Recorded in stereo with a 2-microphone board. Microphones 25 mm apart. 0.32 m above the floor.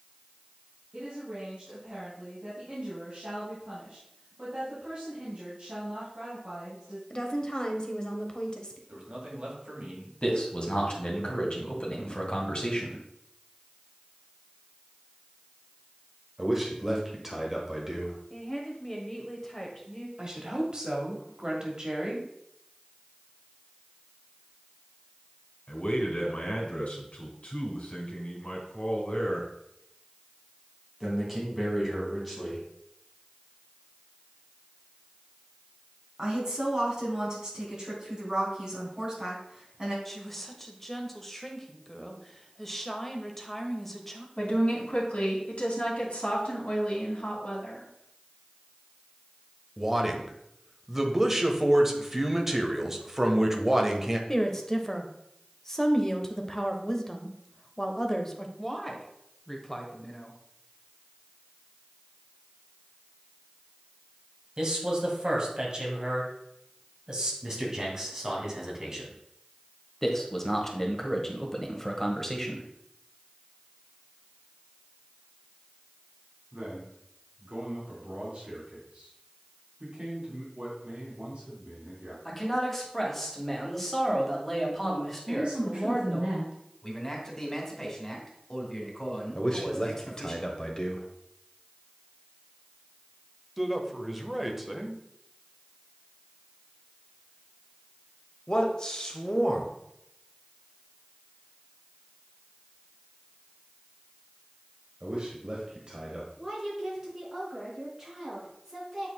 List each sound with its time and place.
0.9 s a woman speaking: 40° right (ahead or behind), 2.5 m
7.1 s a woman speaking: 35° left (ahead or behind), 1.2 m
8.9 s a man speaking: 50° right (ahead or behind), 2.5 m
10.2 s a man speaking: 45° left (ahead or behind), 1.9 m
16.4 s a man speaking: 10° right (ahead or behind), 1.5 m
18.3 s a woman speaking: 20° left (ahead or behind), 1.1 m
20.2 s a woman speaking: 35° right (ahead or behind), 1.6 m
25.7 s a man speaking: 65° left (ahead or behind), 2 m
31.0 s a man speaking: centre (ahead or behind), 3 m
36.2 s a woman speaking: 25° right (ahead or behind), 3 m
40.0 s a woman speaking: 15° left (ahead or behind), 1.0 m
44.4 s a woman speaking: 55° left (ahead or behind), 2.5 m
49.8 s a man speaking: 10° right (ahead or behind), 1.0 m
54.3 s a woman speaking: 20° left (ahead or behind), 0.9 m
58.6 s a woman speaking: 10° left (ahead or behind), 1.2 m
64.6 s a man speaking: 25° right (ahead or behind), 2.0 m
67.4 s a man speaking: 20° right (ahead or behind), 2.5 m
70.0 s a man speaking: 15° left (ahead or behind), 1.3 m
76.5 s a man speaking: 55° right (ahead or behind), 3 m
82.2 s a man speaking: 5° left (ahead or behind), 2 m
85.3 s a woman speaking: 45° right (ahead or behind), 2.0 m
86.8 s a man speaking: 20° left (ahead or behind), 2 m
89.3 s a man speaking: 30° left (ahead or behind), 1.2 m
93.6 s a man speaking: 5° right (ahead or behind), 0.8 m
98.5 s a man speaking: 35° left (ahead or behind), 1.3 m
105.0 s a man speaking: 35° right (ahead or behind), 1.4 m
106.4 s a woman speaking: 15° right (ahead or behind), 4 m